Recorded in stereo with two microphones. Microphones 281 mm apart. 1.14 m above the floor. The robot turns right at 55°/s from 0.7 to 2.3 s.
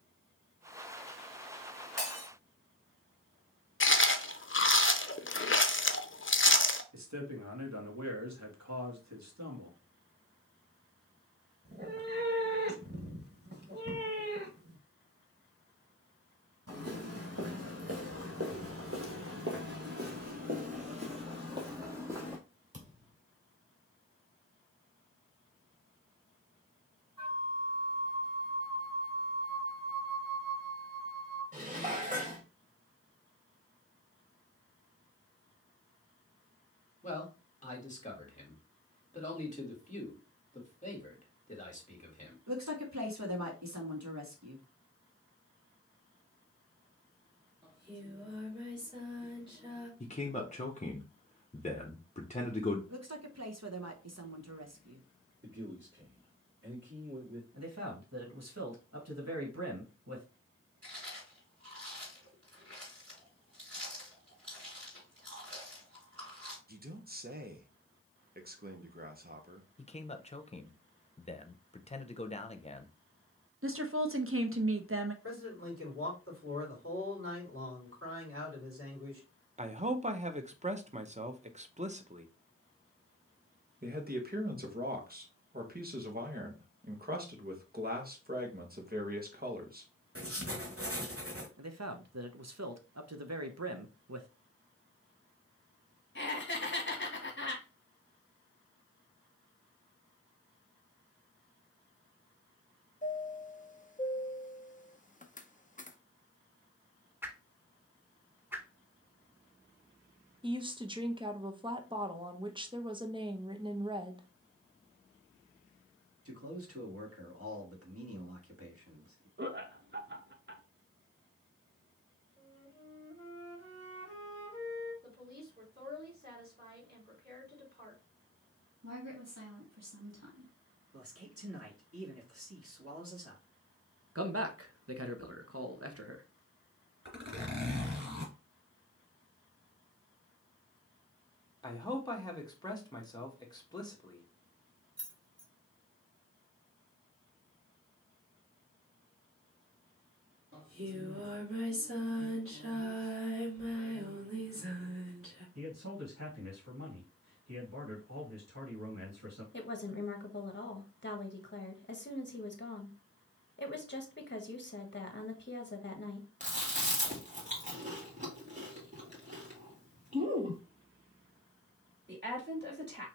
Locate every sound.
2.0 s breaking glass: 70° right (ahead or behind), 3 m; by 2.3 s 60° right (ahead or behind), 3 m
3.8 s chewing: 50° left (ahead or behind), 0.5 m
6.9 s a man speaking: 85° right, 1.4 m
11.7 s a cat meowing: 40° right (ahead or behind), 1.2 m
16.7 s footsteps: 60° right (ahead or behind), 2.5 m; by 22.4 s 5° right (ahead or behind), 2.5 m
22.7 s a thud: 25° right (ahead or behind), 2 m
27.2 s a flute: 20° right (ahead or behind), 3 m
31.5 s dishes clattering: 30° right (ahead or behind), 2.5 m
37.0 s a man speaking: 25° left (ahead or behind), 1.8 m
42.5 s a woman speaking: 90° right, 1.5 m
47.6 s singing: 15° right (ahead or behind), 3 m
50.0 s a man speaking: 25° left (ahead or behind), 0.9 m
52.9 s a woman speaking: 70° right (ahead or behind), 1.0 m
55.4 s a man speaking: 50° right (ahead or behind), 2.5 m
57.5 s a man speaking: 70° right (ahead or behind), 2 m
60.8 s chewing: 55° right (ahead or behind), 3.5 m
66.7 s a man speaking: 35° right (ahead or behind), 1.0 m
69.8 s a man speaking: 25° left (ahead or behind), 0.7 m
73.6 s a woman speaking: 50° right (ahead or behind), 0.9 m
75.2 s a man speaking: 55° right (ahead or behind), 3 m
79.6 s a man speaking: 25° right (ahead or behind), 0.7 m
83.8 s a man speaking: 35° right (ahead or behind), 1.4 m
90.2 s writing: 55° right (ahead or behind), 1.4 m
91.6 s a man speaking: 70° right (ahead or behind), 0.8 m
96.2 s laughter: 45° left (ahead or behind), 1.5 m
103.0 s a chime: 30° left (ahead or behind), 0.6 m
107.2 s a whoosh: 10° right (ahead or behind), 0.8 m
110.4 s a woman speaking: 20° right (ahead or behind), 0.9 m
116.2 s a man speaking: 55° right (ahead or behind), 1.7 m
119.4 s laughter: 40° right (ahead or behind), 0.8 m
122.4 s a flute: 60° right (ahead or behind), 3 m
125.0 s a woman speaking: 35° right (ahead or behind), 2.5 m
128.8 s a woman speaking: 75° right (ahead or behind), 1.8 m
130.9 s a man speaking: 55° right (ahead or behind), 1.9 m
134.2 s a man speaking: 60° right (ahead or behind), 0.9 m
137.1 s a zipper: 20° right (ahead or behind), 3 m
141.6 s a man speaking: 15° left (ahead or behind), 1.4 m
145.0 s keys jangling: 65° right (ahead or behind), 0.9 m
150.5 s singing: 55° right (ahead or behind), 2.5 m
155.6 s a man speaking: 70° right (ahead or behind), 2 m
159.5 s a woman speaking: 40° left (ahead or behind), 1.3 m
166.4 s chewing: 25° right (ahead or behind), 1.8 m
172.1 s a woman speaking: 40° right (ahead or behind), 3 m